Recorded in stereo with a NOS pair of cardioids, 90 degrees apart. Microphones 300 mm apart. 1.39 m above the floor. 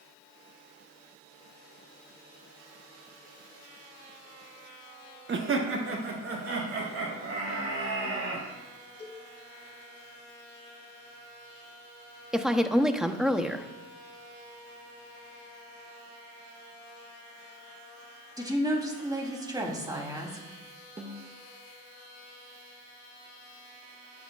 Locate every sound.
5.3 s laughter: 40° right, 0.9 m; by 8.4 s 50° right, 5.5 m
9.0 s a cowbell: 35° left, 4 m
12.3 s a woman speaking: straight ahead, 0.8 m
18.4 s a woman speaking: 15° right, 3 m
21.0 s a snare drum: 20° right, 1.0 m